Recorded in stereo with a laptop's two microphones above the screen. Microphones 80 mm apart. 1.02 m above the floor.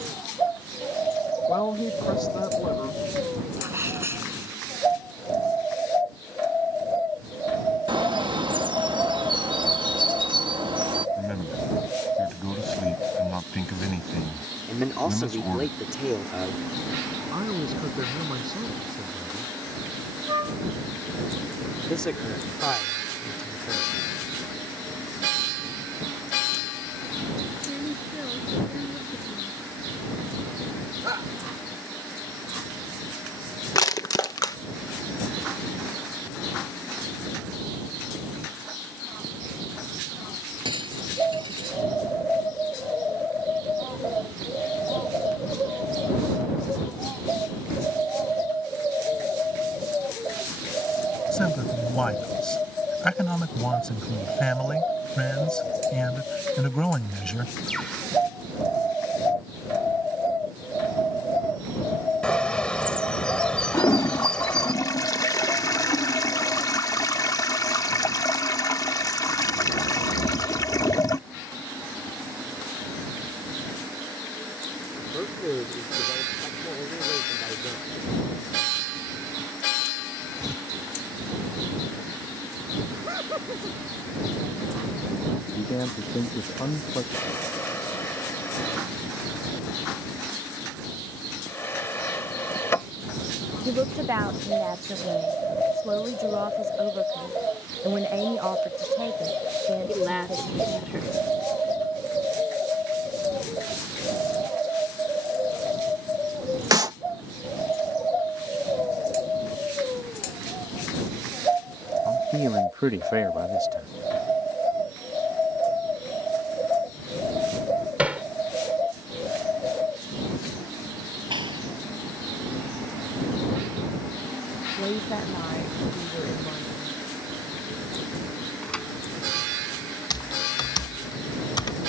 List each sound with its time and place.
1.5 s a woman speaking: 55° left (ahead or behind)
3.6 s a sneeze: 30° right (ahead or behind)
7.9 s a bird: 85° right
11.2 s a man speaking: 5° left (ahead or behind)
14.7 s a man speaking: 5° right (ahead or behind)
17.3 s a man speaking: 60° right (ahead or behind)
20.3 s a flute: 60° right (ahead or behind)
21.9 s a man speaking: 10° left (ahead or behind)
27.7 s a woman speaking: 15° right (ahead or behind)
31.0 s a shout: 45° right (ahead or behind)
33.8 s crushing: 45° left (ahead or behind)
40.6 s breaking glass: 90° right
51.3 s a man speaking: 10° left (ahead or behind)
57.7 s a bird: 10° left (ahead or behind)
62.2 s a bird: 15° left (ahead or behind)
63.7 s a toilet flushing: 50° left (ahead or behind)
75.0 s a man speaking: centre (ahead or behind)
80.4 s tearing paper: 55° right (ahead or behind)
82.9 s laughter: 55° right (ahead or behind)
85.5 s a man speaking: 55° left (ahead or behind)
87.1 s a drawer: 30° left (ahead or behind)
93.7 s a woman speaking: 40° right (ahead or behind)
99.9 s a woman speaking: 10° right (ahead or behind)
106.7 s a clap: 50° right (ahead or behind)
112.0 s a man speaking: 45° right (ahead or behind)
118.0 s hammering: 15° right (ahead or behind)
121.3 s a clap: 80° right
124.8 s a woman speaking: 40° left (ahead or behind)
128.6 s a thud: 15° left (ahead or behind)
130.1 s typing on a keyboard: 60° left (ahead or behind)